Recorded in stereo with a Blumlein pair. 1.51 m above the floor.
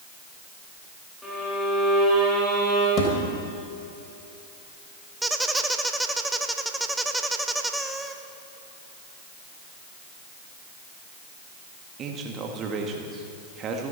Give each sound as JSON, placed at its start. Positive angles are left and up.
{"t": 1.2, "sound": "a violin", "azimuth_deg": 0, "distance_m": 4.5}
{"t": 3.0, "sound": "a thud", "azimuth_deg": 35, "distance_m": 3.5}
{"t": 5.2, "sound": "a squeak", "azimuth_deg": -5, "distance_m": 1.0}
{"t": 12.0, "sound": "a man speaking", "azimuth_deg": -30, "distance_m": 2.5}